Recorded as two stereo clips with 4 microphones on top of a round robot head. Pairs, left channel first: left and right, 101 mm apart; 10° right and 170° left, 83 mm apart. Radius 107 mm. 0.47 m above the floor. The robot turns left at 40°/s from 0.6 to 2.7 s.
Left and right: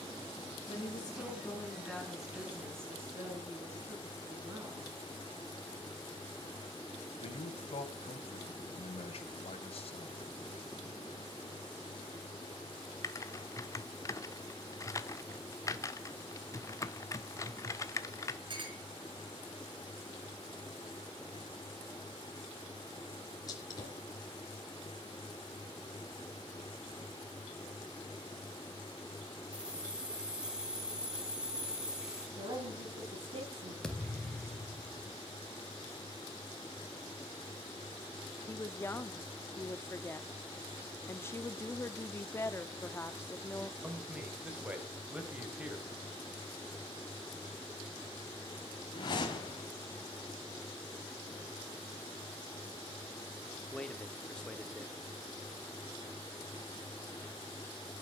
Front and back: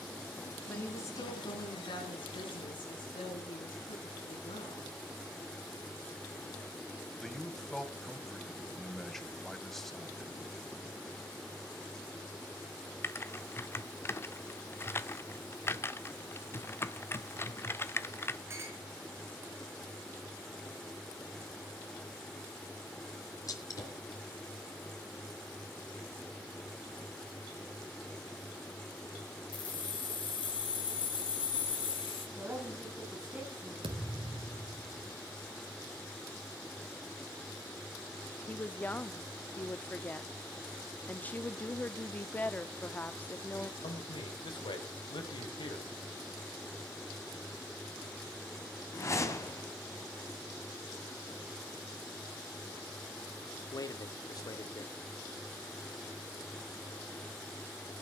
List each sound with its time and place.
0.7 s a woman speaking: 55° left, 5.5 m; by 4.9 s 25° right, 5.5 m
7.2 s a man speaking: 80° left, 3 m
13.0 s typing on a keyboard: 45° left, 1.3 m
18.5 s a clink: 125° right, 4.5 m
23.5 s a gunshot: 35° left, 4 m
29.5 s keys jangling: 10° right, 3.5 m
32.4 s a woman speaking: 115° right, 7 m
33.8 s a thud: 175° left, 3 m
38.5 s a woman speaking: 45° left, 0.8 m
43.8 s a man speaking: 10° right, 3.5 m
48.9 s a whoosh: 45° left, 2.5 m
53.7 s a man speaking: 10° left, 1.4 m